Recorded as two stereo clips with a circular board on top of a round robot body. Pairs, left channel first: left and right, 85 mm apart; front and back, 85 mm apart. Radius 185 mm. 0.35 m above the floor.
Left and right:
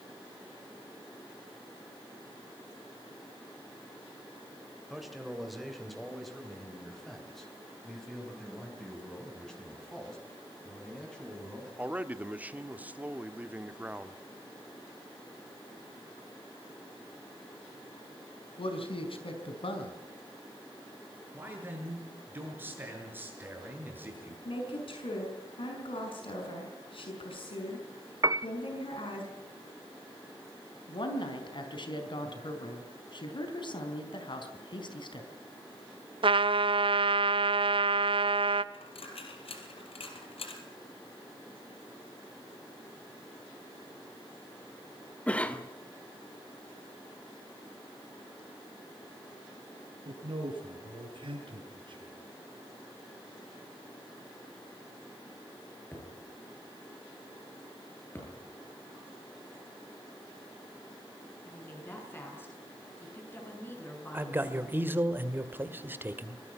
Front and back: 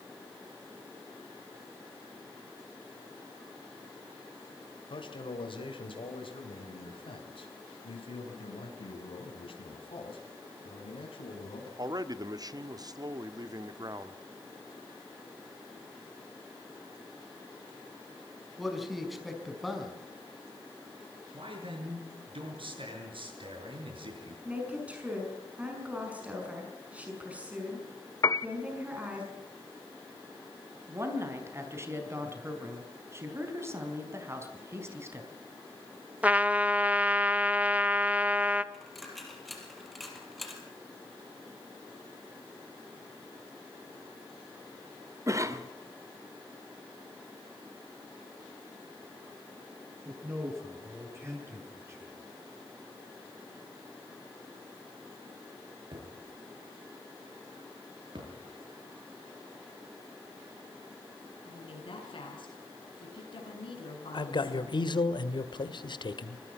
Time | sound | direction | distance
4.9 | a man speaking | straight ahead | 3 m
11.8 | a man speaking | 155° right | 1.4 m
18.6 | a man speaking | 90° left | 5 m
21.3 | a man speaking | 155° right | 7.5 m
24.4 | a woman speaking | 105° left | 6.5 m
28.2 | a piano | 50° right | 0.8 m
30.9 | a woman speaking | 120° left | 4.5 m
36.2 | a trumpet | 105° right | 0.8 m
38.7 | a dropped coin | 90° left | 3.5 m
45.3 | a cough | 155° left | 1.6 m
50.0 | a man speaking | 120° right | 7.5 m
55.9 | hammering | 155° left | 9 m
61.5 | a woman speaking | 25° left | 7.5 m
64.1 | a man speaking | 25° right | 1.9 m